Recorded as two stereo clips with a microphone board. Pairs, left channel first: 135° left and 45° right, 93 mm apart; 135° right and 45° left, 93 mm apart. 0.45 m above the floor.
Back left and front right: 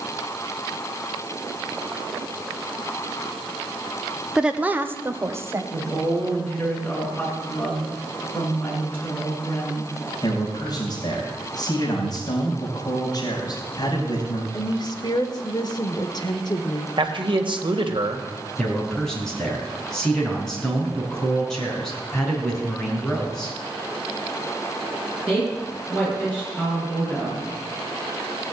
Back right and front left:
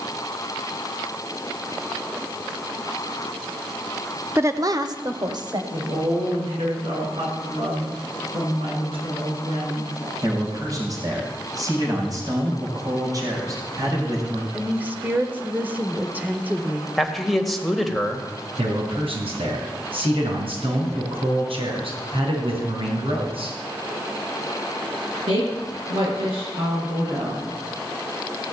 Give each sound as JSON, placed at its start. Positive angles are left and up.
{"t": 4.3, "sound": "a woman speaking", "azimuth_deg": 30, "distance_m": 0.8}
{"t": 5.7, "sound": "a woman speaking", "azimuth_deg": 60, "distance_m": 6.0}
{"t": 10.2, "sound": "a man speaking", "azimuth_deg": 90, "distance_m": 3.5}
{"t": 14.5, "sound": "a woman speaking", "azimuth_deg": 110, "distance_m": 1.1}
{"t": 17.0, "sound": "a man speaking", "azimuth_deg": -45, "distance_m": 1.7}
{"t": 18.6, "sound": "a man speaking", "azimuth_deg": 50, "distance_m": 4.5}
{"t": 25.3, "sound": "a woman speaking", "azimuth_deg": 40, "distance_m": 9.0}